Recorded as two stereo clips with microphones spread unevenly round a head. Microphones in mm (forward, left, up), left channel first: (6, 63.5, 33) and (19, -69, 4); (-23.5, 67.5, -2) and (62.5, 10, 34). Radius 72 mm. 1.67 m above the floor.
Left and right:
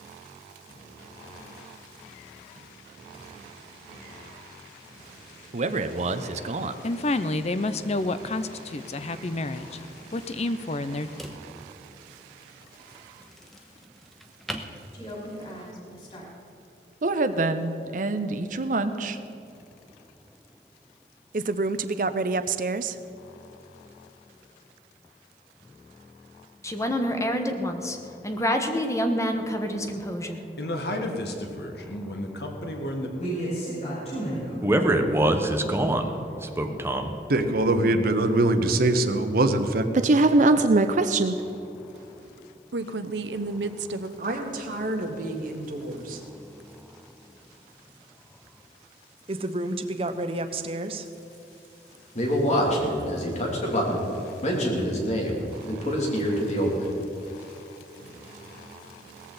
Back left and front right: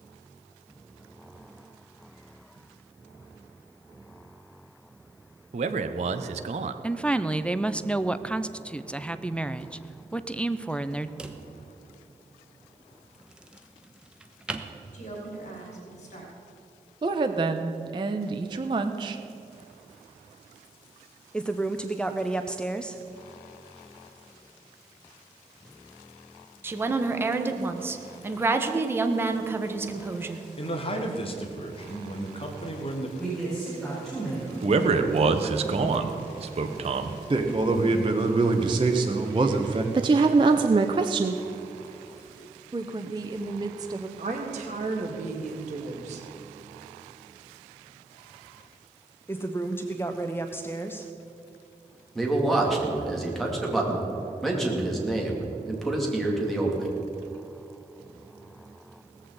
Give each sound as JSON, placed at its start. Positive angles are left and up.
{"t": 5.5, "sound": "a man speaking", "azimuth_deg": -40, "distance_m": 0.9}
{"t": 6.8, "sound": "a woman speaking", "azimuth_deg": 60, "distance_m": 0.6}
{"t": 11.2, "sound": "a drawer", "azimuth_deg": 20, "distance_m": 0.9}
{"t": 14.9, "sound": "a woman speaking", "azimuth_deg": 145, "distance_m": 5.0}
{"t": 17.0, "sound": "a woman speaking", "azimuth_deg": -55, "distance_m": 0.9}
{"t": 21.3, "sound": "a woman speaking", "azimuth_deg": -115, "distance_m": 0.6}
{"t": 26.6, "sound": "a woman speaking", "azimuth_deg": 30, "distance_m": 1.4}
{"t": 30.6, "sound": "a man speaking", "azimuth_deg": 115, "distance_m": 1.9}
{"t": 33.2, "sound": "a man speaking", "azimuth_deg": 60, "distance_m": 5.0}
{"t": 34.6, "sound": "a man speaking", "azimuth_deg": -10, "distance_m": 1.3}
{"t": 37.3, "sound": "a man speaking", "azimuth_deg": -95, "distance_m": 1.1}
{"t": 39.9, "sound": "a woman speaking", "azimuth_deg": -50, "distance_m": 0.6}
{"t": 42.7, "sound": "a woman speaking", "azimuth_deg": -90, "distance_m": 0.8}
{"t": 44.2, "sound": "a woman speaking", "azimuth_deg": -55, "distance_m": 2.0}
{"t": 49.3, "sound": "a woman speaking", "azimuth_deg": -140, "distance_m": 0.9}
{"t": 52.1, "sound": "a man speaking", "azimuth_deg": 55, "distance_m": 3.0}